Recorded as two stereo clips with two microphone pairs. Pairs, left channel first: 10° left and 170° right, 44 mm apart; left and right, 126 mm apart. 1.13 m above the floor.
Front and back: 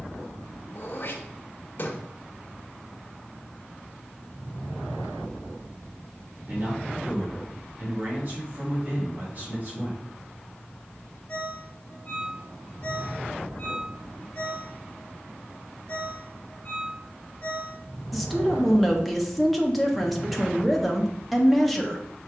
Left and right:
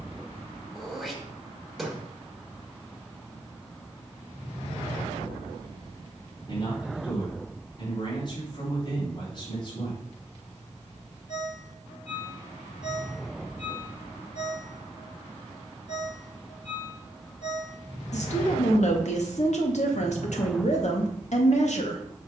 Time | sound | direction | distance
0.8 | throat clearing | straight ahead | 1.1 m
6.5 | a man speaking | 135° left | 3.5 m
11.3 | a ringtone | 65° left | 1.4 m
18.1 | a woman speaking | 95° left | 1.2 m